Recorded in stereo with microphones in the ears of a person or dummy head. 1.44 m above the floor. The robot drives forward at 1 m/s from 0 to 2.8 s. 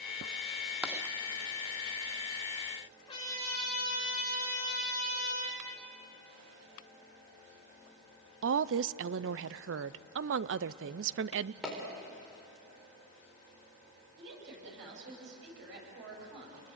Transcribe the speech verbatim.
All this Eleanor had heard, among other things, from Ed... He entered the house with a speaker at four o'clock.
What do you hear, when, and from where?
0.8 s writing: 10° right (ahead or behind), 1.4 m
3.1 s a trumpet: 25° left (ahead or behind), 8.5 m
8.4 s a woman speaking: 60° right (ahead or behind), 0.6 m
11.6 s a pop: centre (ahead or behind), 4.5 m
14.2 s a woman speaking: 65° right (ahead or behind), 8.5 m